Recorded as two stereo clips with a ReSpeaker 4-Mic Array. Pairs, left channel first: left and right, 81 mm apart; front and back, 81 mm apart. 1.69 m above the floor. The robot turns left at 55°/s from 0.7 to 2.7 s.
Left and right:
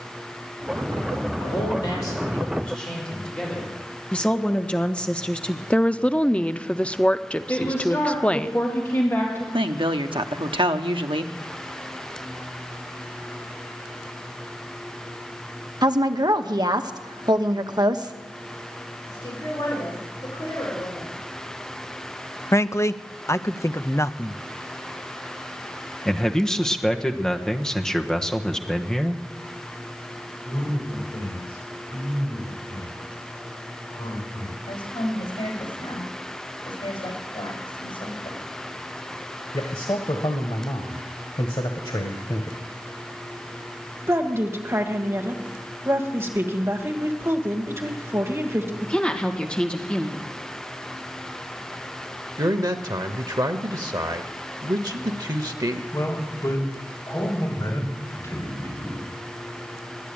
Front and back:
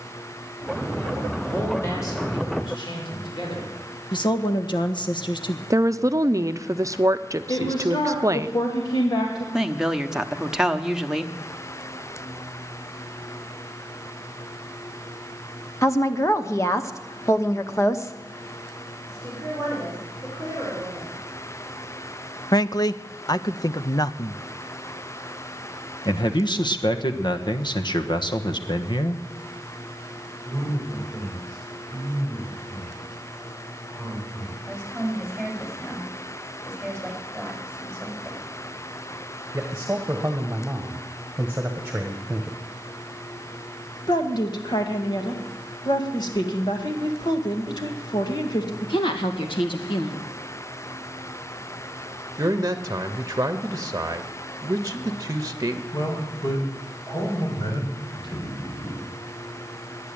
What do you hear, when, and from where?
1.4 s a man speaking: 80° left, 6 m; by 3.7 s 10° left, 6 m
4.1 s a woman speaking: 15° left, 1.3 m
5.7 s a woman speaking: 160° left, 0.6 m
7.5 s a woman speaking: 25° left, 2.5 m
9.5 s a woman speaking: 95° right, 1.0 m
15.8 s a woman speaking: 55° right, 1.0 m
19.1 s a woman speaking: 55° left, 6.5 m
22.5 s a man speaking: 35° left, 0.5 m
26.1 s a man speaking: 5° left, 1.1 m
30.4 s a man speaking: 80° left, 7 m
34.7 s a woman speaking: 85° left, 6 m
39.5 s a man speaking: 115° left, 1.5 m
44.1 s a woman speaking: 30° right, 2 m
48.8 s a woman speaking: 10° left, 2.0 m
52.4 s a man speaking: 130° right, 0.9 m
55.9 s a man speaking: 40° left, 5.5 m